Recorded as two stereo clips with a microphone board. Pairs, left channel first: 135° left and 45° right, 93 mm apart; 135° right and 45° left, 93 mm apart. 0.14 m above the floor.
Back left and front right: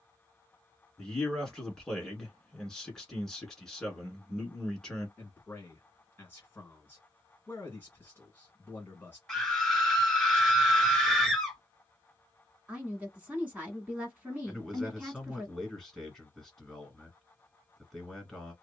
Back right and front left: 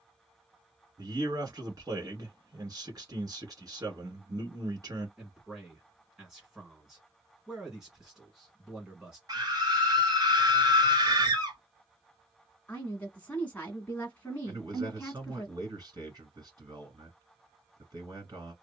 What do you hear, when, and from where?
1.0 s a man speaking: 50° left, 1.3 m
5.2 s a man speaking: 120° left, 1.4 m
9.3 s a scream: 55° left, 2 m
12.7 s a woman speaking: 90° right, 1.0 m
14.5 s a man speaking: 50° left, 2 m